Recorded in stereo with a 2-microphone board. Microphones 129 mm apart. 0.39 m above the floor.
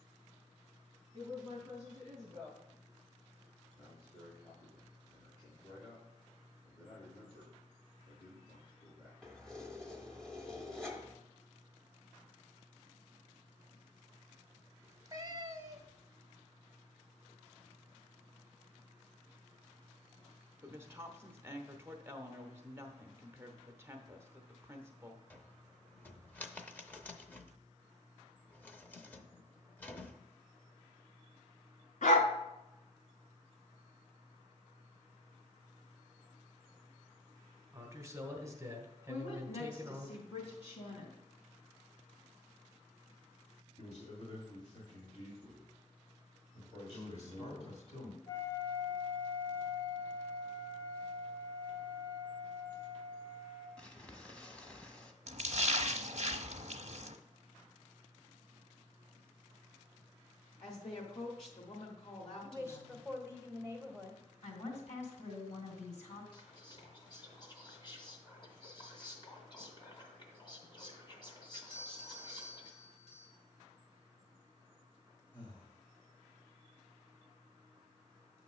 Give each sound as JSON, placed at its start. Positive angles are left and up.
{"t": 1.1, "sound": "a woman speaking", "side_deg": 30, "distance_m": 4.0}
{"t": 3.7, "sound": "a man speaking", "side_deg": 45, "distance_m": 3.5}
{"t": 9.2, "sound": "keys jangling", "side_deg": 5, "distance_m": 1.2}
{"t": 14.8, "sound": "a cat meowing", "side_deg": -30, "distance_m": 0.7}
{"t": 20.6, "sound": "a woman speaking", "side_deg": -20, "distance_m": 0.8}
{"t": 25.3, "sound": "a cupboard door", "side_deg": 15, "distance_m": 0.6}
{"t": 32.0, "sound": "a dog barking", "side_deg": 85, "distance_m": 1.1}
{"t": 37.7, "sound": "a man speaking", "side_deg": -25, "distance_m": 1.1}
{"t": 39.1, "sound": "a woman speaking", "side_deg": 45, "distance_m": 3.0}
{"t": 43.8, "sound": "a man speaking", "side_deg": 50, "distance_m": 1.7}
{"t": 46.9, "sound": "a man speaking", "side_deg": 60, "distance_m": 2.0}
{"t": 48.3, "sound": "a flute", "side_deg": 35, "distance_m": 1.4}
{"t": 53.8, "sound": "crumpling", "side_deg": 10, "distance_m": 0.9}
{"t": 55.3, "sound": "a splash", "side_deg": -60, "distance_m": 0.5}
{"t": 60.6, "sound": "a woman speaking", "side_deg": 45, "distance_m": 1.3}
{"t": 62.4, "sound": "a woman speaking", "side_deg": 20, "distance_m": 1.6}
{"t": 64.4, "sound": "a woman speaking", "side_deg": 70, "distance_m": 2.5}
{"t": 66.3, "sound": "whispering", "side_deg": 40, "distance_m": 2.5}
{"t": 71.7, "sound": "a doorbell", "side_deg": 55, "distance_m": 3.0}
{"t": 75.3, "sound": "breathing", "side_deg": 35, "distance_m": 3.0}